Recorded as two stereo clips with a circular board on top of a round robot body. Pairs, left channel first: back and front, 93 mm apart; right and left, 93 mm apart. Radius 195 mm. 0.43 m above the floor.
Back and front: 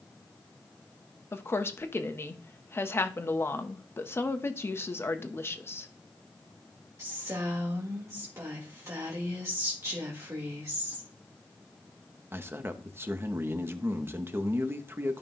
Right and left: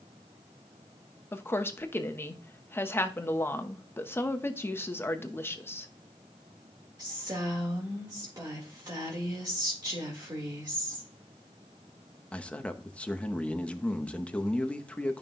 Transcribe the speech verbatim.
Of course, pickaninny has happened along, but some of its uses are delicious. Sounds by Thaddeus Jeffries. I sat up with Sir Henry in his rooms until nearly three o'clock.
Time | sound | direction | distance
1.3 | a woman speaking | 135° right | 1.1 m
7.0 | a woman speaking | 55° left | 1.8 m
12.3 | a man speaking | 30° right | 1.1 m